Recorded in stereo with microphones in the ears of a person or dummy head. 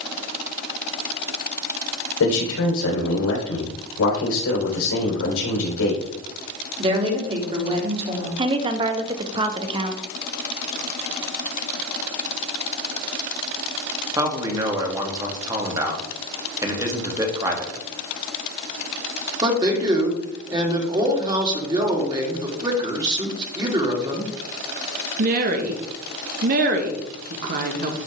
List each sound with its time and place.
2.2 s a man speaking: 80° left, 4 m
6.8 s a woman speaking: 30° right (ahead or behind), 3 m
8.4 s a woman speaking: 30° right (ahead or behind), 1.2 m
14.1 s a man speaking: 20° right (ahead or behind), 2.5 m
19.4 s a man speaking: 25° right (ahead or behind), 3 m
25.2 s a woman speaking: 50° right (ahead or behind), 1.3 m